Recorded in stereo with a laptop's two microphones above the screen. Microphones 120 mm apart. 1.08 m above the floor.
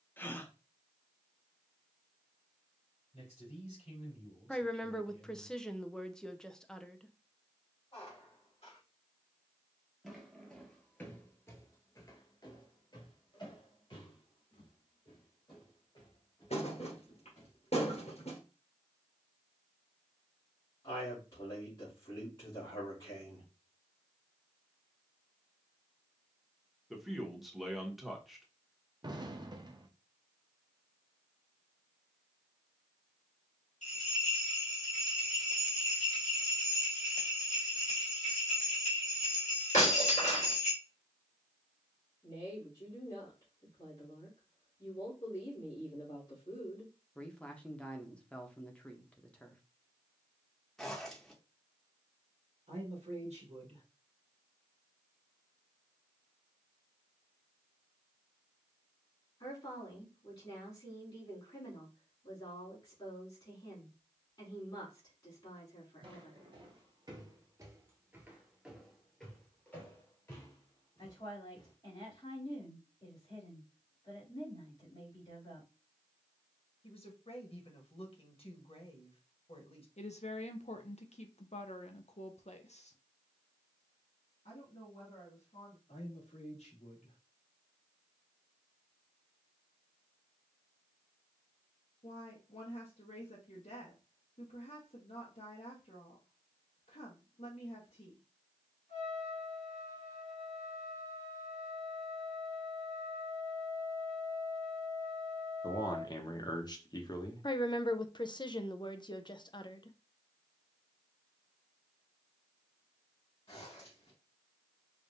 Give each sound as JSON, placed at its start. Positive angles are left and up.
{"t": 0.2, "sound": "a gasp", "side_deg": 15, "distance_m": 0.5}
{"t": 3.1, "sound": "a man speaking", "side_deg": 70, "distance_m": 3.5}
{"t": 4.5, "sound": "a woman speaking", "side_deg": 5, "distance_m": 0.5}
{"t": 7.9, "sound": "a squeak", "side_deg": 50, "distance_m": 3.0}
{"t": 10.0, "sound": "footsteps", "side_deg": 0, "distance_m": 1.4}
{"t": 16.5, "sound": "a thud", "side_deg": 60, "distance_m": 1.9}
{"t": 20.8, "sound": "a man speaking", "side_deg": 40, "distance_m": 3.0}
{"t": 26.9, "sound": "a man speaking", "side_deg": 0, "distance_m": 1.2}
{"t": 29.0, "sound": "an explosion", "side_deg": -35, "distance_m": 0.6}
{"t": 33.8, "sound": "a bell", "side_deg": 75, "distance_m": 2.0}
{"t": 39.7, "sound": "breaking glass", "side_deg": 75, "distance_m": 2.0}
{"t": 42.2, "sound": "a woman speaking", "side_deg": 35, "distance_m": 3.0}
{"t": 47.1, "sound": "a man speaking", "side_deg": 10, "distance_m": 0.7}
{"t": 50.8, "sound": "a zipper", "side_deg": 5, "distance_m": 1.1}
{"t": 52.7, "sound": "a man speaking", "side_deg": -70, "distance_m": 1.5}
{"t": 59.4, "sound": "a woman speaking", "side_deg": 40, "distance_m": 3.0}
{"t": 66.0, "sound": "footsteps", "side_deg": -45, "distance_m": 1.6}
{"t": 71.0, "sound": "a woman speaking", "side_deg": 40, "distance_m": 3.5}
{"t": 76.8, "sound": "a woman speaking", "side_deg": 60, "distance_m": 1.3}
{"t": 80.0, "sound": "a woman speaking", "side_deg": 70, "distance_m": 0.5}
{"t": 84.5, "sound": "a woman speaking", "side_deg": 80, "distance_m": 2.0}
{"t": 85.9, "sound": "a man speaking", "side_deg": 70, "distance_m": 1.9}
{"t": 92.0, "sound": "a woman speaking", "side_deg": 80, "distance_m": 1.0}
{"t": 98.9, "sound": "a trumpet", "side_deg": 75, "distance_m": 2.5}
{"t": 105.6, "sound": "a man speaking", "side_deg": 35, "distance_m": 1.0}
{"t": 107.4, "sound": "a woman speaking", "side_deg": 40, "distance_m": 0.5}
{"t": 113.5, "sound": "a zipper", "side_deg": 45, "distance_m": 2.5}